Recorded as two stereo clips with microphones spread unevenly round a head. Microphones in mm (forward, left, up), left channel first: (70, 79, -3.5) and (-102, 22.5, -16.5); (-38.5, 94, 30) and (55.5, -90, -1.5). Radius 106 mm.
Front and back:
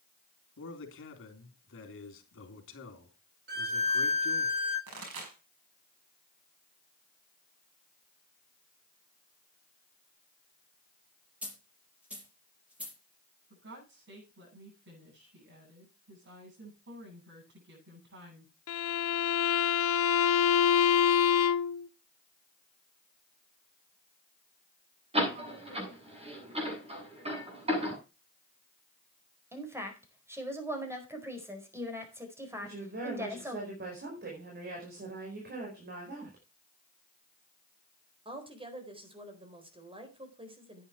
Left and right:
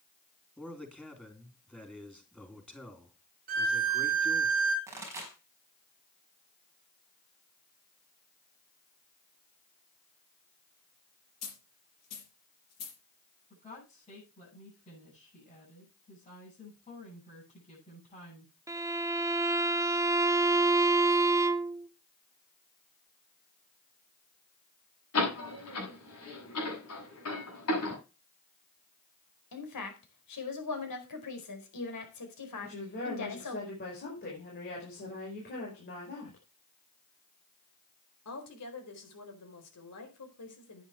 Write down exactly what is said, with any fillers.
Or the cabin, that is, the hotel, was a great deal... For God's sake, let me finish, he added, his eyes imploring her to give him time. In fact, she was a woman of caprices, even at sixty-five. You're very much excited by something, Henrietta, said I. You cannot deny that. Altogether, this is one of the most delightful places in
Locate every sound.
0.6 s a man speaking: 30° left, 3.5 m
3.5 s a violin: 110° right, 3.5 m
4.9 s a pop: 140° right, 5 m
11.4 s a dropped coin: 115° left, 6 m
13.5 s a woman speaking: straight behind, 9 m
18.7 s a violin: 10° left, 0.6 m
25.1 s a door slam: 140° left, 7.5 m
29.5 s a woman speaking: 120° left, 4.5 m
32.6 s a woman speaking: 165° left, 5 m
38.2 s a woman speaking: 135° left, 4 m